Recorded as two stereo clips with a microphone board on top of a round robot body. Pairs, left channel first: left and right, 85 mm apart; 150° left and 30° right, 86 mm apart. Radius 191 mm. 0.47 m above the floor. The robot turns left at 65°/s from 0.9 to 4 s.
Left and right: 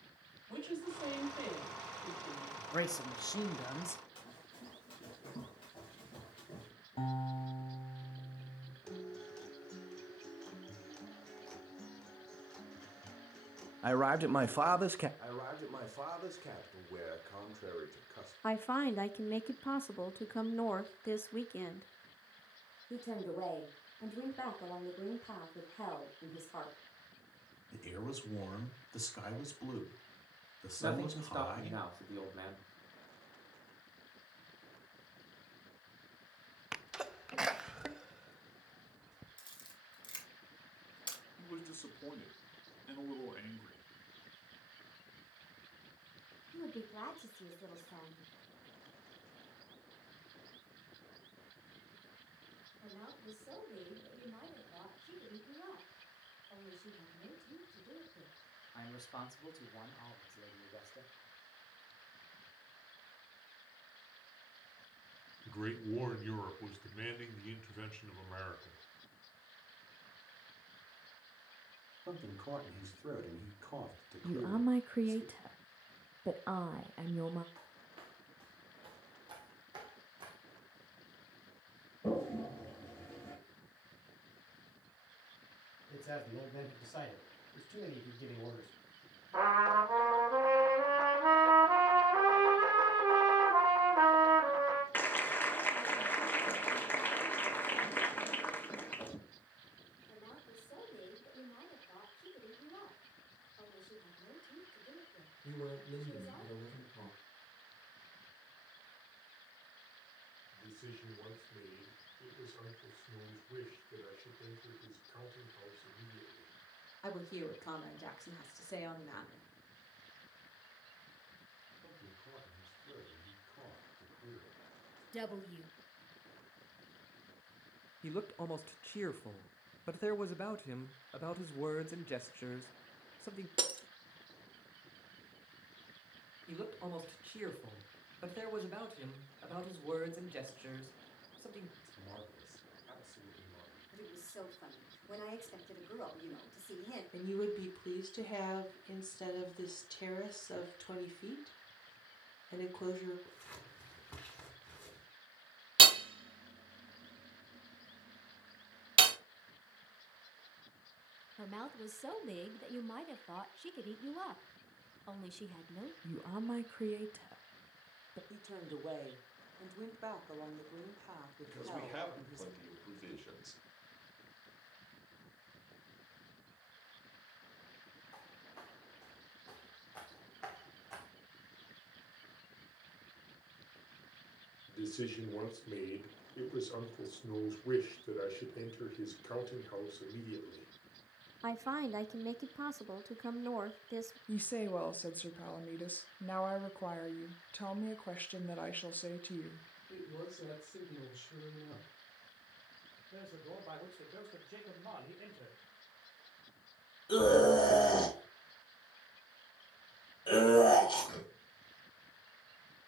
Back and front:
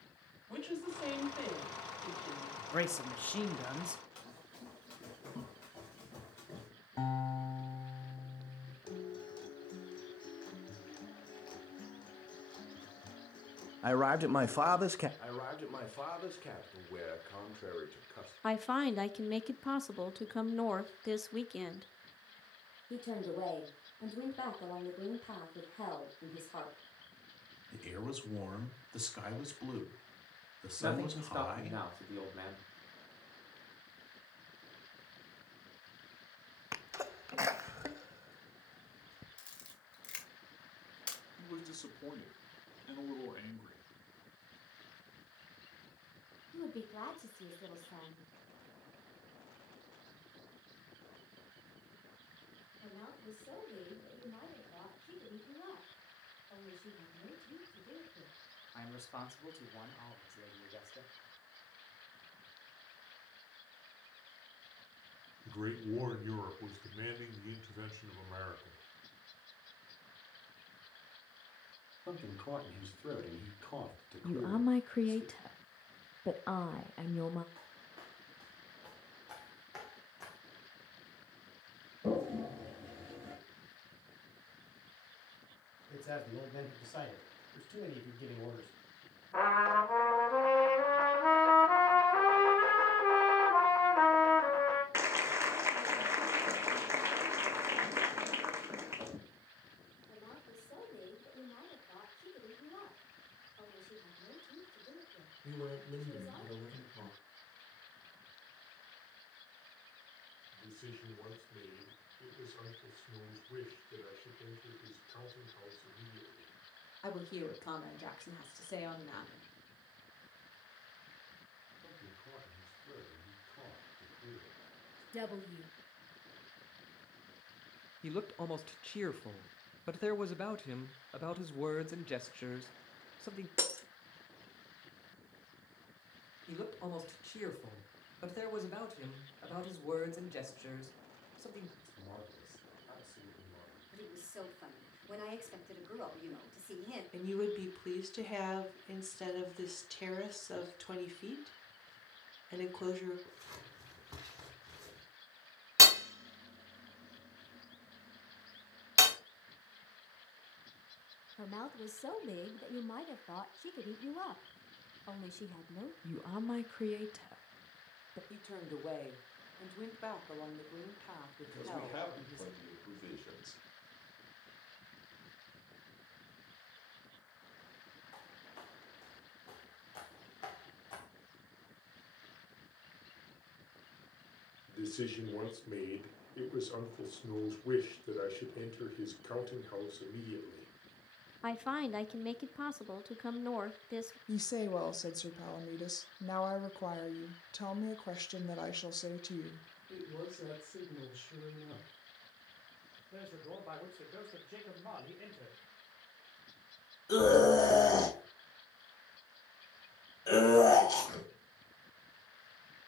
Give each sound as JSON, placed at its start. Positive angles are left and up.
{"t": 0.5, "sound": "a woman speaking", "azimuth_deg": -105, "distance_m": 4.0}
{"t": 2.6, "sound": "a man speaking", "azimuth_deg": 130, "distance_m": 1.0}
{"t": 4.2, "sound": "running footsteps", "azimuth_deg": 70, "distance_m": 4.0}
{"t": 7.0, "sound": "a guitar", "azimuth_deg": 95, "distance_m": 0.6}
{"t": 8.9, "sound": "a guitar", "azimuth_deg": 175, "distance_m": 1.5}
{"t": 13.8, "sound": "a man speaking", "azimuth_deg": -50, "distance_m": 0.7}
{"t": 15.2, "sound": "a man speaking", "azimuth_deg": -135, "distance_m": 1.8}
{"t": 18.4, "sound": "a woman speaking", "azimuth_deg": 55, "distance_m": 0.8}
{"t": 22.9, "sound": "a woman speaking", "azimuth_deg": 140, "distance_m": 1.9}
{"t": 27.7, "sound": "a man speaking", "azimuth_deg": 50, "distance_m": 2.0}
{"t": 30.8, "sound": "a man speaking", "azimuth_deg": -70, "distance_m": 1.8}
{"t": 36.7, "sound": "a sneeze", "azimuth_deg": -10, "distance_m": 0.8}
{"t": 39.4, "sound": "a camera shutter", "azimuth_deg": 75, "distance_m": 1.9}
{"t": 41.4, "sound": "a man speaking", "azimuth_deg": 145, "distance_m": 1.7}
{"t": 46.5, "sound": "a woman speaking", "azimuth_deg": 130, "distance_m": 1.7}
{"t": 52.8, "sound": "a woman speaking", "azimuth_deg": -175, "distance_m": 3.5}
{"t": 58.7, "sound": "a man speaking", "azimuth_deg": 100, "distance_m": 2.0}
{"t": 65.5, "sound": "a man speaking", "azimuth_deg": 10, "distance_m": 1.8}
{"t": 72.1, "sound": "a man speaking", "azimuth_deg": -140, "distance_m": 2.5}
{"t": 74.2, "sound": "a woman speaking", "azimuth_deg": -140, "distance_m": 0.8}
{"t": 77.5, "sound": "footsteps", "azimuth_deg": -40, "distance_m": 0.6}
{"t": 82.0, "sound": "a toilet flushing", "azimuth_deg": 35, "distance_m": 2.5}
{"t": 85.9, "sound": "a man speaking", "azimuth_deg": 120, "distance_m": 4.0}
{"t": 89.3, "sound": "a trumpet", "azimuth_deg": -135, "distance_m": 3.0}
{"t": 94.9, "sound": "a clap", "azimuth_deg": 25, "distance_m": 1.2}
{"t": 100.1, "sound": "a woman speaking", "azimuth_deg": 115, "distance_m": 4.0}
{"t": 105.4, "sound": "a man speaking", "azimuth_deg": 85, "distance_m": 4.0}
{"t": 110.5, "sound": "a man speaking", "azimuth_deg": -135, "distance_m": 4.0}
{"t": 117.0, "sound": "a woman speaking", "azimuth_deg": 125, "distance_m": 2.0}
{"t": 121.8, "sound": "a man speaking", "azimuth_deg": -130, "distance_m": 3.0}
{"t": 125.1, "sound": "a woman speaking", "azimuth_deg": 5, "distance_m": 1.3}
{"t": 128.0, "sound": "a man speaking", "azimuth_deg": 90, "distance_m": 0.8}
{"t": 133.6, "sound": "breaking glass", "azimuth_deg": -90, "distance_m": 0.9}
{"t": 136.5, "sound": "a man speaking", "azimuth_deg": -160, "distance_m": 2.0}
{"t": 141.8, "sound": "a man speaking", "azimuth_deg": -170, "distance_m": 3.0}
{"t": 143.9, "sound": "a woman speaking", "azimuth_deg": 50, "distance_m": 2.5}
{"t": 147.1, "sound": "a woman speaking", "azimuth_deg": 65, "distance_m": 2.0}
{"t": 153.2, "sound": "scissors", "azimuth_deg": 20, "distance_m": 1.6}
{"t": 155.8, "sound": "hammering", "azimuth_deg": -85, "distance_m": 0.7}
{"t": 161.4, "sound": "a woman speaking", "azimuth_deg": 180, "distance_m": 1.0}
{"t": 166.0, "sound": "a woman speaking", "azimuth_deg": -95, "distance_m": 0.9}
{"t": 168.3, "sound": "a woman speaking", "azimuth_deg": -140, "distance_m": 1.4}
{"t": 171.4, "sound": "a man speaking", "azimuth_deg": -175, "distance_m": 3.0}
{"t": 178.1, "sound": "footsteps", "azimuth_deg": 130, "distance_m": 2.5}
{"t": 184.7, "sound": "a man speaking", "azimuth_deg": 120, "distance_m": 2.5}
{"t": 191.4, "sound": "a woman speaking", "azimuth_deg": -105, "distance_m": 0.8}
{"t": 194.3, "sound": "a woman speaking", "azimuth_deg": 155, "distance_m": 1.0}
{"t": 199.9, "sound": "a woman speaking", "azimuth_deg": 95, "distance_m": 2.5}
{"t": 203.1, "sound": "a man speaking", "azimuth_deg": -95, "distance_m": 1.7}
{"t": 207.1, "sound": "a scream", "azimuth_deg": 105, "distance_m": 3.5}